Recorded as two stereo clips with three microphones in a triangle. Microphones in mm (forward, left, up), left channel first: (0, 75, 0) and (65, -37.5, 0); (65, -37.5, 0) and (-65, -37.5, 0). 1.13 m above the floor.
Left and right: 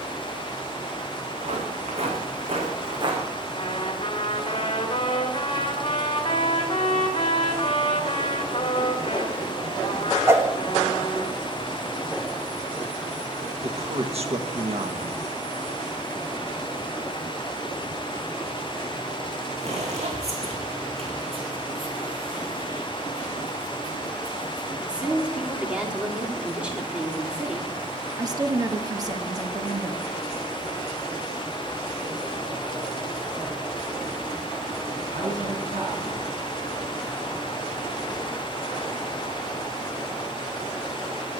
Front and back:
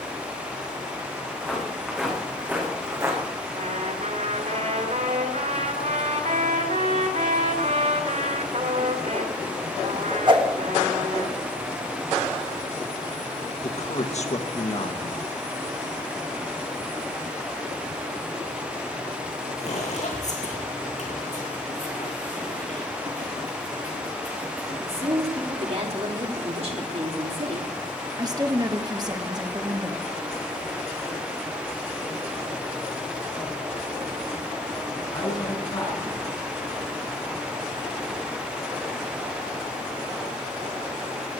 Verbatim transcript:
swept me out. As soon as people began to look into the condition of things in the city, I stood another few seconds at the window. I was on the top.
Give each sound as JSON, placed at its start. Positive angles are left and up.
{"t": 1.2, "sound": "footsteps", "azimuth_deg": -85, "distance_m": 6.0}
{"t": 3.5, "sound": "a trumpet", "azimuth_deg": 165, "distance_m": 2.5}
{"t": 10.3, "sound": "a whoosh", "azimuth_deg": -130, "distance_m": 1.8}
{"t": 13.6, "sound": "a man speaking", "azimuth_deg": -25, "distance_m": 1.7}
{"t": 19.6, "sound": "footsteps", "azimuth_deg": -35, "distance_m": 4.5}
{"t": 24.8, "sound": "a woman speaking", "azimuth_deg": -140, "distance_m": 3.0}
{"t": 28.2, "sound": "a woman speaking", "azimuth_deg": -120, "distance_m": 1.3}
{"t": 35.1, "sound": "a man speaking", "azimuth_deg": -55, "distance_m": 8.5}